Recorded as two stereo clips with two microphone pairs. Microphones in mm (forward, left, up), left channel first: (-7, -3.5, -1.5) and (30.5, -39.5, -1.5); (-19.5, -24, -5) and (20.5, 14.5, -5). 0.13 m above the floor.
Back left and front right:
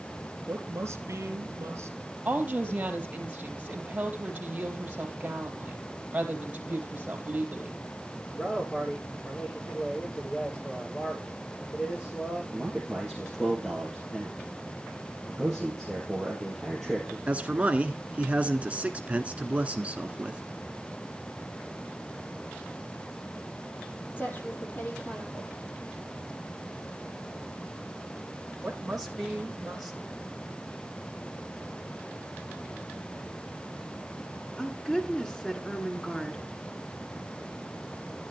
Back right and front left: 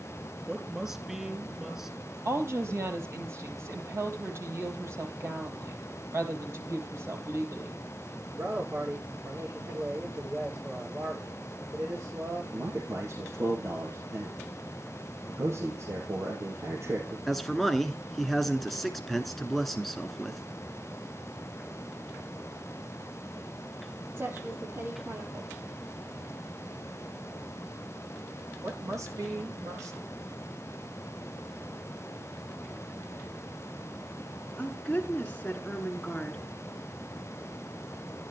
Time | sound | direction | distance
0.5 | a woman speaking | 35° right | 3 m
2.2 | a woman speaking | 15° left | 3.5 m
8.3 | a man speaking | 85° left | 8.5 m
12.5 | a man speaking | 55° left | 3 m
17.3 | a man speaking | 55° right | 1.3 m
24.2 | a woman speaking | 90° left | 4 m
28.6 | a woman speaking | 45° left | 4.5 m
34.6 | a woman speaking | 165° right | 1.5 m